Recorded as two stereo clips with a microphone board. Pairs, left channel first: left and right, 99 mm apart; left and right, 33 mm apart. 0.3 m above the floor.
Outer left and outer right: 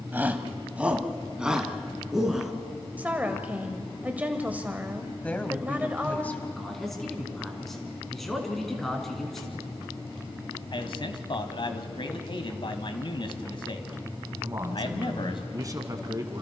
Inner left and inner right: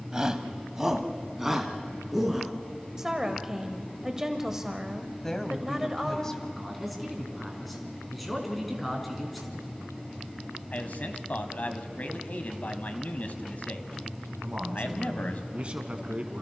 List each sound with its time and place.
0.1 s a shout: 20° right (ahead or behind), 1.5 m; by 2.5 s 5° right (ahead or behind), 3.5 m
3.0 s a woman speaking: 15° right (ahead or behind), 1.6 m
5.2 s a woman speaking: 15° left (ahead or behind), 1.6 m
6.6 s a man speaking: 5° left (ahead or behind), 3.5 m
10.7 s a man speaking: 55° left (ahead or behind), 1.7 m
14.4 s a man speaking: 35° right (ahead or behind), 2 m